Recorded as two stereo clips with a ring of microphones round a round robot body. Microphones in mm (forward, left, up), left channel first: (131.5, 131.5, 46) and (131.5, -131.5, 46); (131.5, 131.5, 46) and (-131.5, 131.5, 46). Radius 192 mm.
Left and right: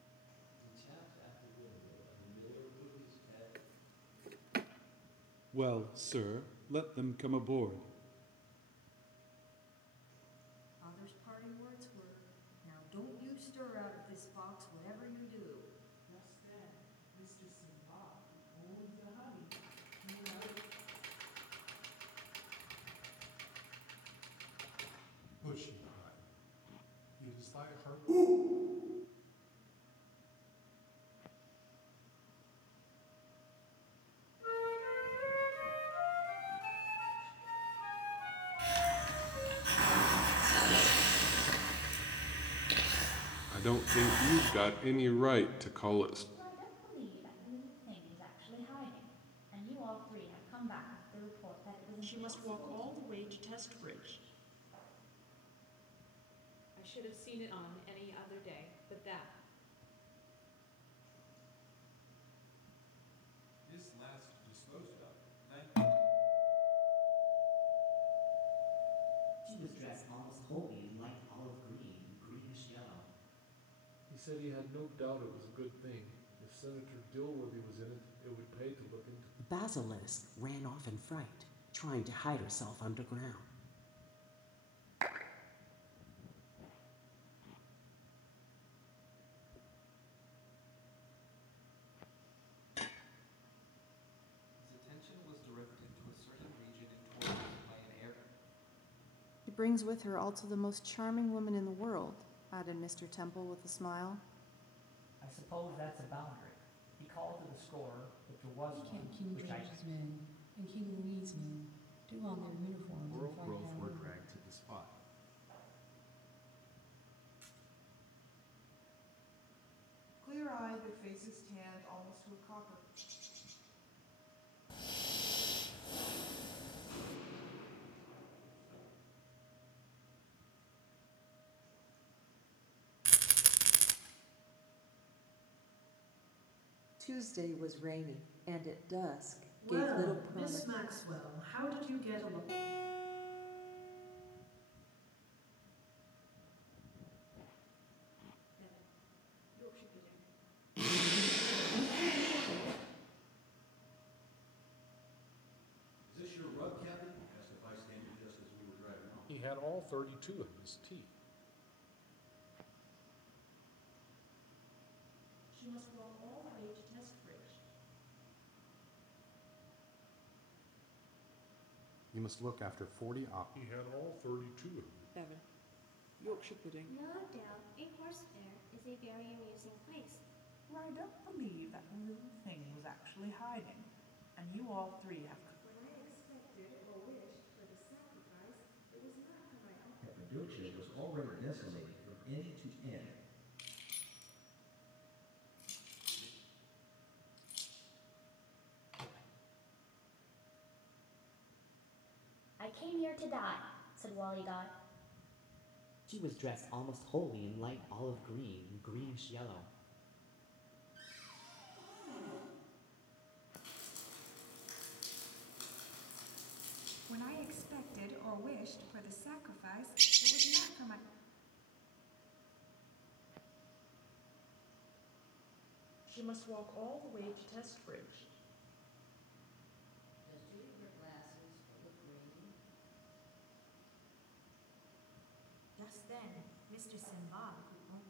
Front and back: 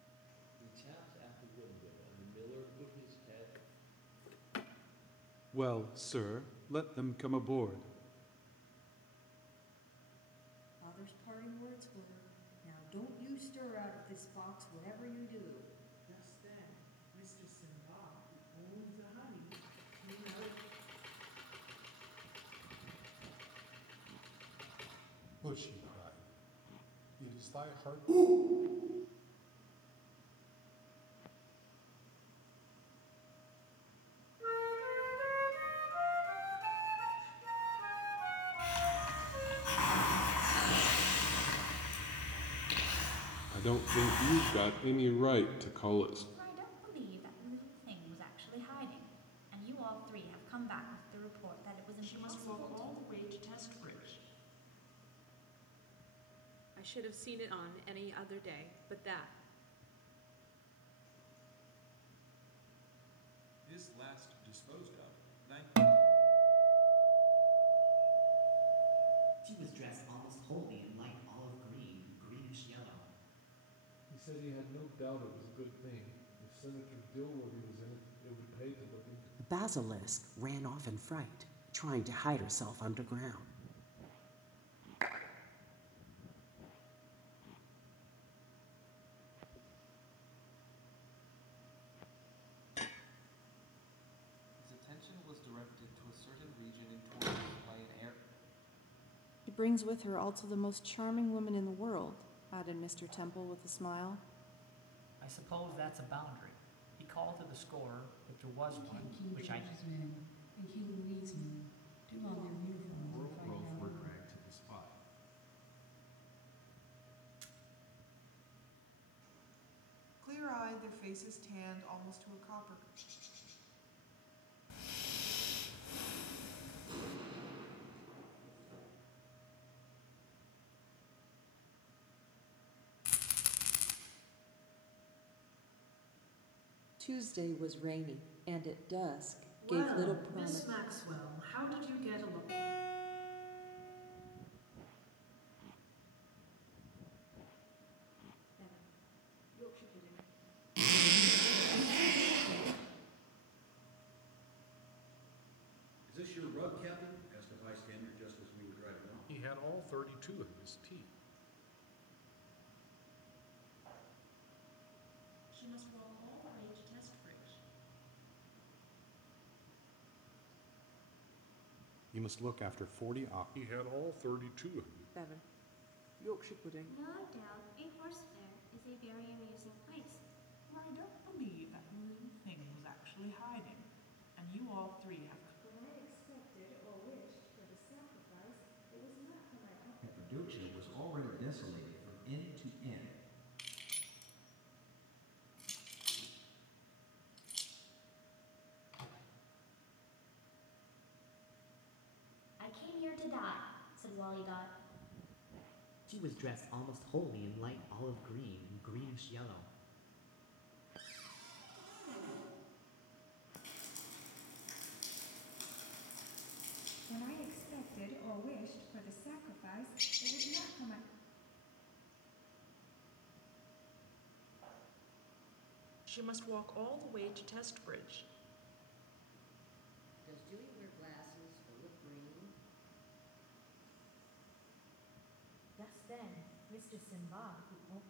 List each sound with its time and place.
0.6 s a man speaking: 120° left, 8 m
3.5 s a drawer: 35° right, 0.7 m
5.5 s a man speaking: 90° right, 0.8 m
10.8 s a woman speaking: 60° left, 4.5 m
16.1 s a woman speaking: 140° left, 9.5 m
19.5 s typing on a keyboard: 85° right, 3 m
25.4 s a man speaking: 110° left, 3.5 m
28.1 s a shout: 145° right, 0.7 m
34.4 s a flute: 100° left, 6.5 m
38.6 s a hiss: 40° right, 5 m
43.5 s a man speaking: straight ahead, 1.3 m
46.3 s a woman speaking: 170° left, 3 m
52.0 s a woman speaking: 25° right, 4 m
56.8 s a woman speaking: 150° left, 1.6 m
63.7 s a man speaking: 140° left, 4 m
65.8 s a guitar: 140° left, 1.2 m
69.4 s a man speaking: 160° left, 10 m
74.1 s a man speaking: 60° right, 1.9 m
79.4 s a woman speaking: 130° left, 1.0 m
85.0 s a clap: 125° right, 2.5 m
89.5 s knocking: 45° left, 1.1 m
94.6 s a man speaking: 105° left, 4.5 m
97.1 s a door slam: 105° left, 6 m
99.5 s a woman speaking: 35° left, 0.8 m
105.2 s a man speaking: 175° left, 2.5 m
108.7 s a woman speaking: 25° right, 7.5 m
113.1 s a man speaking: 10° right, 4 m
117.4 s a camera shutter: 170° right, 1.9 m
120.2 s a woman speaking: 175° left, 3 m
122.9 s a bird: 10° right, 5.5 m
124.7 s breathing: 15° left, 1.5 m
126.9 s an explosion: 110° left, 6.5 m
133.1 s a rattle: 45° right, 0.8 m
137.0 s a woman speaking: 150° right, 1.2 m
139.6 s a woman speaking: 135° right, 4.5 m
142.5 s a guitar: 20° left, 7 m
148.6 s a woman speaking: 65° left, 7.5 m
150.8 s a zipper: 175° left, 3 m
156.1 s a man speaking: 140° left, 10 m
159.3 s a man speaking: 20° left, 1.6 m
165.5 s a woman speaking: 145° right, 5.5 m
172.1 s a man speaking: 145° right, 0.8 m
173.6 s a man speaking: 140° left, 1.3 m
175.2 s a woman speaking: 115° right, 1.0 m
176.9 s a woman speaking: 30° left, 5 m
180.7 s a woman speaking: 10° left, 3.5 m
185.6 s a woman speaking: 65° left, 9 m
190.0 s a man speaking: 150° right, 3.5 m
193.6 s keys jangling: 90° left, 3.5 m
198.9 s a microwave: 5° right, 3 m
202.6 s a woman speaking: 10° left, 2.5 m
206.1 s a man speaking: 25° left, 1.3 m
210.9 s a cupboard door: 160° right, 8 m
213.5 s dripping: 60° left, 5.5 m
217.1 s a woman speaking: 65° right, 3 m
220.0 s a bird: 60° right, 0.5 m
226.1 s a woman speaking: 170° left, 1.7 m
230.2 s a woman speaking: 125° left, 7 m
235.8 s a woman speaking: 95° right, 3 m